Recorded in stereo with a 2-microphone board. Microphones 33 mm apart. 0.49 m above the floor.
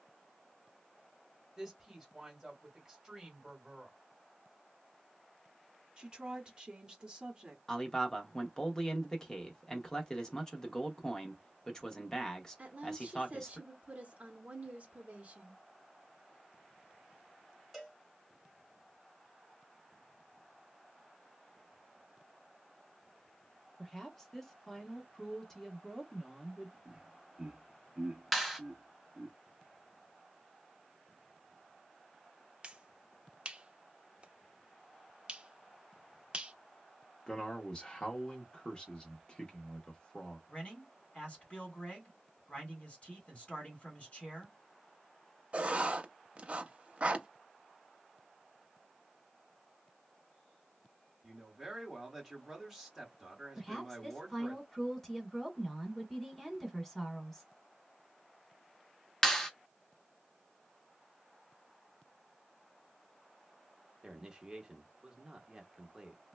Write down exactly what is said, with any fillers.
This piece winds up with extreme bravura. She tried to change the subject. Ali Baba went boldly into the cave and collected as much of the gold coin, which was in bags, At last as he she thought said his... she would put us on one year's probation. Perhaps this final cruelty of Grognon would... Gunnar was howling curses and kicking like a frog. Grinning? Asked Bill Gregg, grinding his teeth and starting from his chair. You know very well that your brother's stepdaughter has Perhaps been my ward for... Perhaps this final cruelty of Grognon would be the end of her sorrows. Their initiation was not yet complete.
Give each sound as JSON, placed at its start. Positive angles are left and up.
{"t": 1.6, "sound": "a woman speaking", "side_deg": -5, "distance_m": 1.5}
{"t": 6.0, "sound": "a woman speaking", "side_deg": -25, "distance_m": 1.3}
{"t": 7.7, "sound": "a man speaking", "side_deg": 20, "distance_m": 0.7}
{"t": 12.6, "sound": "a woman speaking", "side_deg": -45, "distance_m": 0.9}
{"t": 17.7, "sound": "a cowbell", "side_deg": 0, "distance_m": 1.4}
{"t": 23.8, "sound": "a woman speaking", "side_deg": 10, "distance_m": 0.8}
{"t": 26.9, "sound": "laughter", "side_deg": -10, "distance_m": 0.7}
{"t": 28.3, "sound": "a clap", "side_deg": 5, "distance_m": 1.4}
{"t": 32.6, "sound": "a finger snap", "side_deg": -30, "distance_m": 0.5}
{"t": 37.3, "sound": "a man speaking", "side_deg": 25, "distance_m": 0.7}
{"t": 40.5, "sound": "a man speaking", "side_deg": 40, "distance_m": 1.7}
{"t": 45.5, "sound": "writing", "side_deg": -40, "distance_m": 0.6}
{"t": 51.2, "sound": "a man speaking", "side_deg": -10, "distance_m": 1.3}
{"t": 53.6, "sound": "a woman speaking", "side_deg": 10, "distance_m": 1.5}
{"t": 59.2, "sound": "a clap", "side_deg": 15, "distance_m": 0.6}
{"t": 64.0, "sound": "a man speaking", "side_deg": -20, "distance_m": 0.8}